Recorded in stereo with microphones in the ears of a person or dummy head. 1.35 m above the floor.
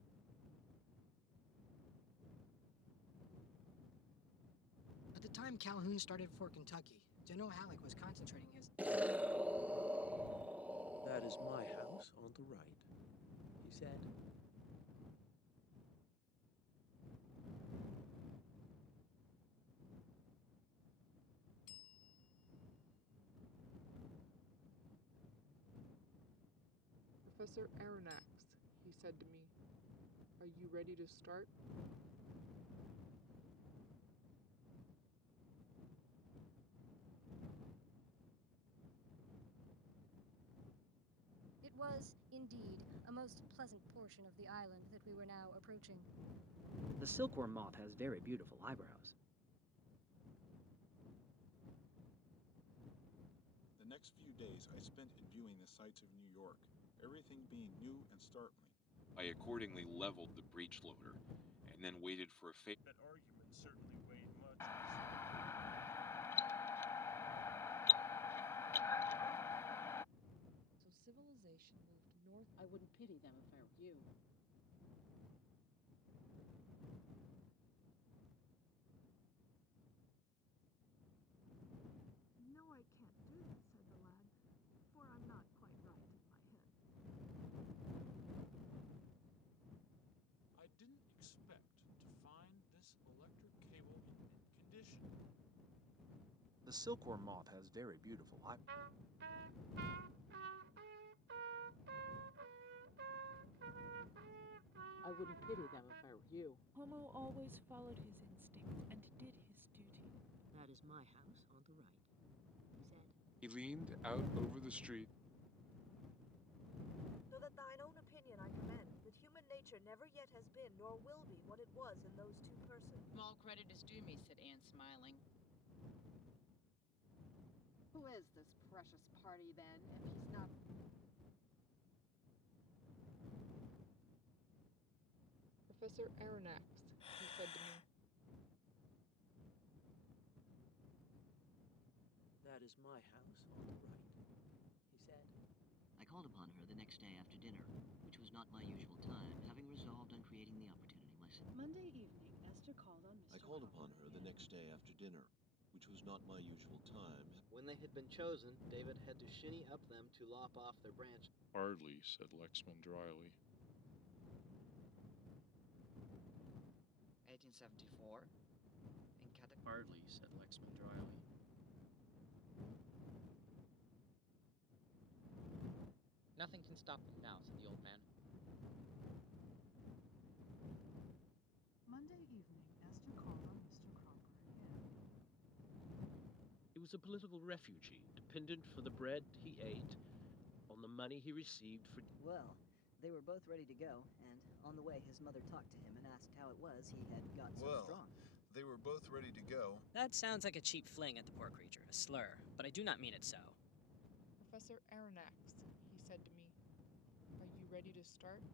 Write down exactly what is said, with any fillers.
At the time Calhoun started Fort Kentucky, General Halleck was concentrating his... That is my house on the right, he said. Professor Aronnax, he said to me, are you ready to start? It was, indeed, a most pleasant portion of the island that we were now approaching. The silkworm moth has very beautiful eyebrows. The next few days I spent in viewing the sights of New York, everything being new and startling. I accordingly leveled the breech loader, and then waited for a fa- That argument certainly weighed much. So civilization moved north. I wouldn't pity them if I were you. No, I can't do that, said the lad, for I'm not quite right in my head. I didn't expect to find this electric cable in mint condition. The silkworm moth has very beautiful eyes. I wouldn't pity them if I were you. Homo always followed his instinct and did his duty. That is my house on the right, he said. He leaned out over the street. So that thine own opinion I commend, that human nature never yet has been, nor will be, what it was in those two persons. Small credit is due me, said Anne, smiling. Who is this precious party, then, if he's not... Professor Aronnax, he said to me. That is my house on the right, he said. I called upon her the next day after dinner, which was not my usual time, having resolved on creating the opportunity myself. Monday evening, Esther called on Mister I called upon her the next day after dinner, which was not my usual time. When they had been chosen, David had to shinny up them to lop off their branch. Hardly, said Lexman dryly. eighteen seventy-four. In Cata- Hardly, said Lexman dryly. Nothing can stop them now, said the old man. Monday evening, Esther called on Mister Cropper again. He was a political refugee, dependent for the bread he ate, on the money he received for... Well, they were both ready to go, and on the way his mother talked to him and asked how it was he had got so well, strong. They were both ready to go. That sounds like a cheap fling at the poor creature, a slur, but I do not mean it so. Professor Aronnax, he said to me, are you ready to start?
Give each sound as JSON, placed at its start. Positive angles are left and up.
{"t": 5.2, "sound": "a man speaking", "side_deg": 60}
{"t": 8.8, "sound": "an explosion", "side_deg": -5}
{"t": 11.0, "sound": "a woman speaking", "side_deg": 50}
{"t": 21.7, "sound": "a bell", "side_deg": 50}
{"t": 27.3, "sound": "a woman speaking", "side_deg": -60}
{"t": 41.6, "sound": "a woman speaking", "side_deg": -70}
{"t": 47.0, "sound": "a man speaking", "side_deg": -10}
{"t": 53.8, "sound": "a man speaking", "side_deg": 25}
{"t": 59.2, "sound": "a man speaking", "side_deg": 5}
{"t": 62.9, "sound": "a man speaking", "side_deg": 65}
{"t": 64.6, "sound": "a doorbell", "side_deg": 20}
{"t": 70.8, "sound": "a woman speaking", "side_deg": -50}
{"t": 72.6, "sound": "a woman speaking", "side_deg": 60}
{"t": 82.4, "sound": "a woman speaking", "side_deg": 10}
{"t": 90.5, "sound": "a man speaking", "side_deg": 75}
{"t": 96.7, "sound": "a man speaking", "side_deg": -20}
{"t": 98.7, "sound": "a trumpet", "side_deg": -65}
{"t": 105.0, "sound": "a woman speaking", "side_deg": 25}
{"t": 106.8, "sound": "a woman speaking", "side_deg": -10}
{"t": 110.5, "sound": "a woman speaking", "side_deg": -40}
{"t": 113.4, "sound": "a man speaking", "side_deg": -5}
{"t": 117.3, "sound": "a woman speaking", "side_deg": 15}
{"t": 123.1, "sound": "a woman speaking", "side_deg": 35}
{"t": 127.9, "sound": "a woman speaking", "side_deg": 20}
{"t": 135.7, "sound": "a woman speaking", "side_deg": -35}
{"t": 137.0, "sound": "breathing", "side_deg": 30}
{"t": 142.4, "sound": "a woman speaking", "side_deg": 45}
{"t": 146.0, "sound": "a man speaking", "side_deg": 0}
{"t": 151.5, "sound": "a woman speaking", "side_deg": -40}
{"t": 153.3, "sound": "a man speaking", "side_deg": -30}
{"t": 157.5, "sound": "a man speaking", "side_deg": -25}
{"t": 161.5, "sound": "a man speaking", "side_deg": 45}
{"t": 167.2, "sound": "a man speaking", "side_deg": 0}
{"t": 169.7, "sound": "a man speaking", "side_deg": -75}
{"t": 176.4, "sound": "a man speaking", "side_deg": -25}
{"t": 181.9, "sound": "a woman speaking", "side_deg": 65}
{"t": 186.8, "sound": "a man speaking", "side_deg": 10}
{"t": 192.2, "sound": "a man speaking", "side_deg": 50}
{"t": 197.5, "sound": "a man speaking", "side_deg": 85}
{"t": 199.9, "sound": "a man speaking", "side_deg": 55}
{"t": 204.4, "sound": "a woman speaking", "side_deg": 40}